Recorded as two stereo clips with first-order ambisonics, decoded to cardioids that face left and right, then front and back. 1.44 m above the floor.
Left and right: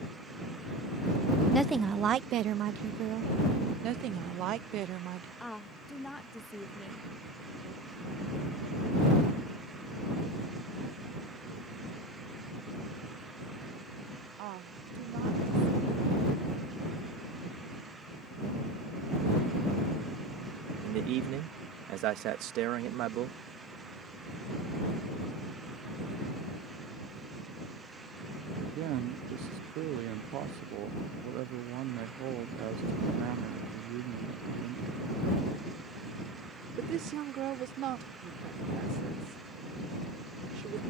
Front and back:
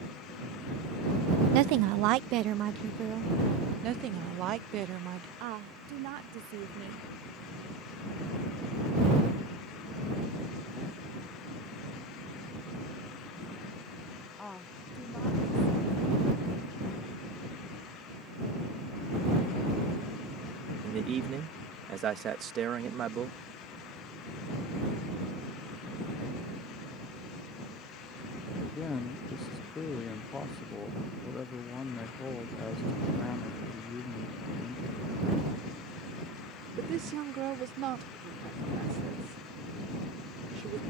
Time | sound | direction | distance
1.5 | a woman speaking | 175° left | ?
3.8 | a woman speaking | 135° right | ?
5.4 | a woman speaking | 175° left | ?
14.4 | a woman speaking | 80° right | ?
20.8 | a man speaking | 125° right | ?
28.6 | a man speaking | 70° right | ?
36.8 | a woman speaking | 135° right | ?